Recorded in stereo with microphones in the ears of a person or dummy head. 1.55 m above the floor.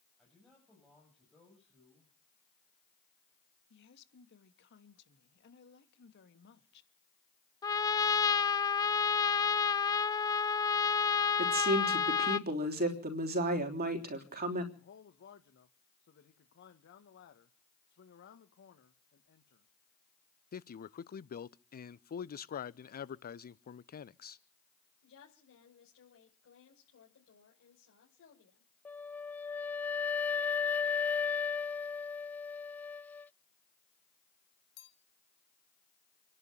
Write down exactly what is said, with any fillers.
I do not belong to those who... He has been very kind to me, and I like him very much. It seemed to the people as if the Messiah might have come in. The hole was large enough so that he could climb down the ladder, swing around the corner, and enter. Fifty were quickly built and fully described in advertising for mechanics. Just then, Mister Waite glanced toward the door and saw Sylvia.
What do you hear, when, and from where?
0.2 s a man speaking: 10° left (ahead or behind), 9 m
3.7 s a woman speaking: 65° left (ahead or behind), 2.5 m
7.6 s a trumpet: 25° left (ahead or behind), 1.0 m
11.4 s a woman speaking: 55° right (ahead or behind), 3.5 m
14.8 s a man speaking: 50° left (ahead or behind), 1.8 m
20.5 s a man speaking: 40° left (ahead or behind), 0.8 m
25.0 s a woman speaking: 75° left (ahead or behind), 5.5 m
28.9 s a flute: 15° left (ahead or behind), 0.5 m
34.8 s a bell: 55° left (ahead or behind), 2.5 m